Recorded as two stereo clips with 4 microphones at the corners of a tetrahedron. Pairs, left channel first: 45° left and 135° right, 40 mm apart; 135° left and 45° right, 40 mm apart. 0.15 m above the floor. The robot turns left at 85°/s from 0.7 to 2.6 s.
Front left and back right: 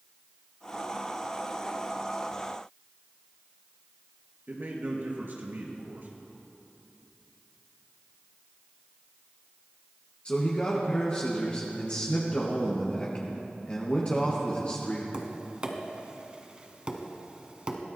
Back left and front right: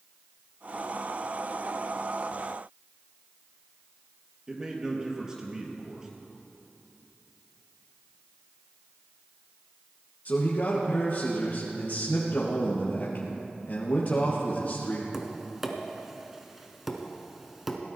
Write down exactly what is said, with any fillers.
It made no difference to me, of course. So he got a pair of scissors and snipped a hole in the neck and went off with his three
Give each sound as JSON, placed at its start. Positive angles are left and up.
{"t": 4.5, "sound": "a man speaking", "azimuth_deg": -110, "distance_m": 3.0}
{"t": 10.2, "sound": "a man speaking", "azimuth_deg": 100, "distance_m": 3.0}
{"t": 15.1, "sound": "tapping", "azimuth_deg": -115, "distance_m": 1.2}